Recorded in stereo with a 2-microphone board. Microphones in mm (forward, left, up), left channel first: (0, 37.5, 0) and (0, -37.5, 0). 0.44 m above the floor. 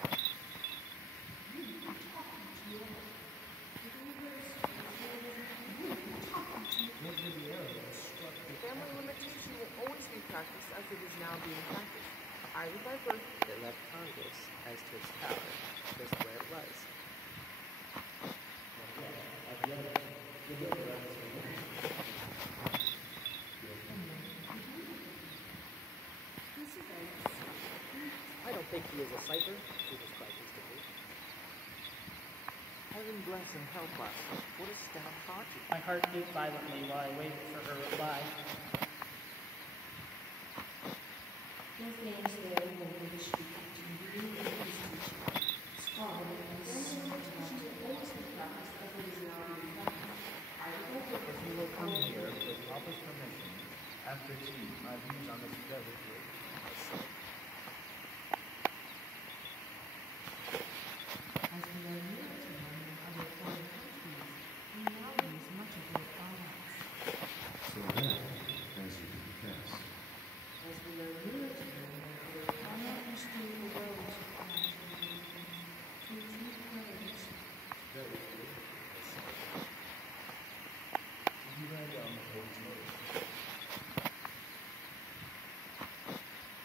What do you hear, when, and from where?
1.4 s a woman speaking: 65° left (ahead or behind), 8 m
3.8 s a woman speaking: 75° left (ahead or behind), 7 m
5.7 s a woman speaking: 60° left (ahead or behind), 3.5 m
7.0 s a man speaking: 30° left (ahead or behind), 2.5 m
8.6 s a woman speaking: 30° left (ahead or behind), 1.3 m
13.5 s a man speaking: centre (ahead or behind), 0.9 m
18.8 s a man speaking: 40° left (ahead or behind), 9 m
21.1 s a man speaking: 50° left (ahead or behind), 7 m
23.9 s a woman speaking: 70° left (ahead or behind), 3.5 m
26.6 s a woman speaking: centre (ahead or behind), 4.5 m
28.4 s a man speaking: 25° left (ahead or behind), 0.9 m
32.9 s a man speaking: 25° left (ahead or behind), 0.8 m
35.7 s a man speaking: centre (ahead or behind), 2.5 m
41.8 s a woman speaking: 80° left, 7 m
46.6 s a woman speaking: 50° left (ahead or behind), 8 m
51.3 s a man speaking: 10° left (ahead or behind), 2.5 m
55.7 s a man speaking: 40° left (ahead or behind), 1.6 m
61.5 s a woman speaking: 55° right (ahead or behind), 4 m
67.7 s a man speaking: 60° left (ahead or behind), 4.5 m
70.6 s a woman speaking: 60° left (ahead or behind), 6 m
72.6 s a woman speaking: 50° left (ahead or behind), 4.5 m
77.9 s a man speaking: 50° left (ahead or behind), 5.5 m
81.4 s a man speaking: 55° left (ahead or behind), 2 m